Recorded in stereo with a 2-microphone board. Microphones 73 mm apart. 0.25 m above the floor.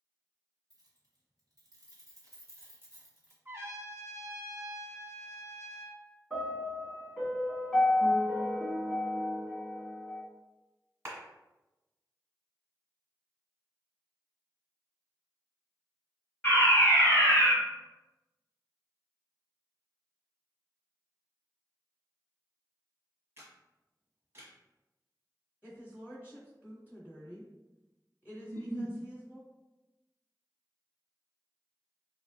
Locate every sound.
0.7 s keys jangling: 60° right (ahead or behind), 1.8 m; by 3.4 s 20° right (ahead or behind), 1.2 m
3.5 s a trumpet: 35° right (ahead or behind), 0.8 m
6.3 s a piano: centre (ahead or behind), 1.1 m
11.1 s a clap: 40° right (ahead or behind), 1.4 m
16.4 s a fire alarm: 20° left (ahead or behind), 1.9 m
23.4 s a camera shutter: 30° right (ahead or behind), 1.1 m
25.6 s a woman speaking: 20° right (ahead or behind), 1.7 m
28.4 s a giggle: 55° right (ahead or behind), 0.7 m